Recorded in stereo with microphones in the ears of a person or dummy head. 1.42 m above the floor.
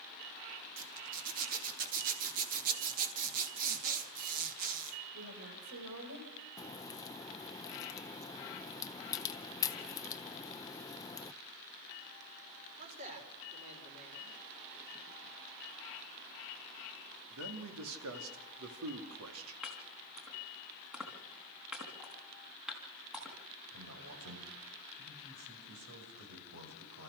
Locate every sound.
0.8 s a zipper: 45° right (ahead or behind), 2.5 m
5.1 s a woman speaking: 75° right (ahead or behind), 6 m
6.6 s a crack: 20° left (ahead or behind), 0.6 m
12.8 s a man speaking: 40° right (ahead or behind), 5 m
17.3 s a man speaking: 80° right, 2 m
19.6 s chopping: 5° right (ahead or behind), 3.5 m
23.7 s a man speaking: 75° right (ahead or behind), 6 m